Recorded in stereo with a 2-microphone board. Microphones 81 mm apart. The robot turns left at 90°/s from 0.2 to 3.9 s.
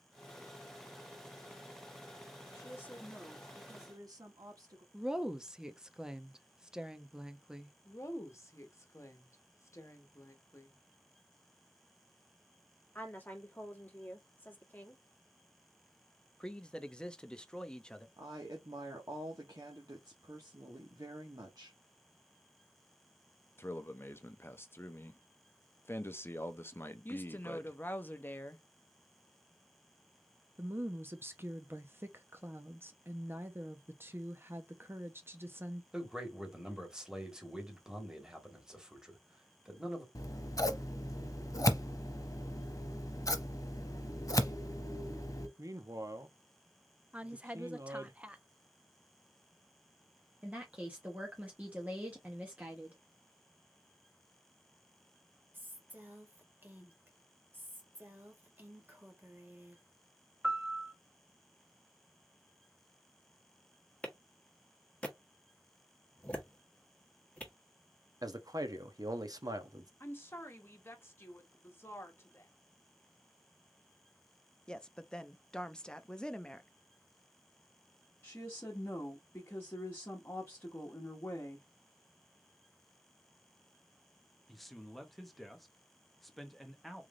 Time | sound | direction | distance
2.5 | a woman speaking | 55° left | 1.3 m
4.9 | a woman speaking | 10° right (ahead or behind) | 0.6 m
7.8 | a woman speaking | 35° left (ahead or behind) | 1.1 m
12.9 | a woman speaking | 20° left (ahead or behind) | 1.4 m
16.4 | a man speaking | 10° left (ahead or behind) | 0.6 m
18.2 | a woman speaking | 55° right (ahead or behind) | 1.1 m
23.6 | a man speaking | 30° left (ahead or behind) | 0.6 m
27.1 | a woman speaking | 25° left (ahead or behind) | 0.6 m
30.6 | a woman speaking | 30° right (ahead or behind) | 0.7 m
35.9 | a man speaking | 10° right (ahead or behind) | 1.7 m
40.1 | scissors | 45° left (ahead or behind) | 0.7 m
45.6 | a man speaking | 40° right (ahead or behind) | 0.7 m
47.1 | a woman speaking | 15° right (ahead or behind) | 0.6 m
50.4 | a woman speaking | 20° right (ahead or behind) | 1.0 m
55.5 | a woman speaking | 25° right (ahead or behind) | 1.4 m
60.4 | a piano | 20° right (ahead or behind) | 0.8 m
64.0 | a clap | 15° left (ahead or behind) | 1.3 m
68.2 | a man speaking | 50° right (ahead or behind) | 0.9 m
70.0 | a woman speaking | 30° left (ahead or behind) | 1.3 m
74.7 | a woman speaking | 10° left (ahead or behind) | 0.5 m
78.2 | a woman speaking | 25° left (ahead or behind) | 1.2 m
84.5 | a man speaking | centre (ahead or behind) | 0.9 m